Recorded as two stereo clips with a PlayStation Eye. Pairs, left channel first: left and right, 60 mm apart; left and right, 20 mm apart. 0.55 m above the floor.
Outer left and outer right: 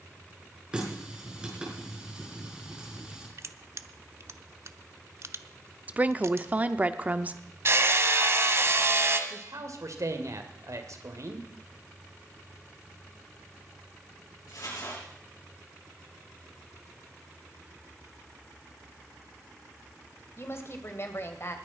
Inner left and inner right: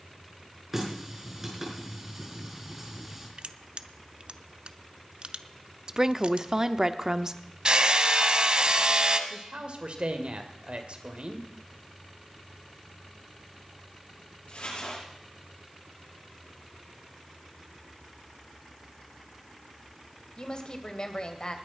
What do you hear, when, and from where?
0.7 s a running tap: 15° right (ahead or behind), 5.5 m
3.4 s crushing: 55° right (ahead or behind), 0.7 m
5.9 s a woman speaking: 30° right (ahead or behind), 0.8 m
7.7 s hammering: 45° right (ahead or behind), 1.3 m
9.3 s a man speaking: 60° right (ahead or behind), 2 m
14.5 s crumpling: 80° left, 8 m
20.4 s a woman speaking: 45° left (ahead or behind), 2 m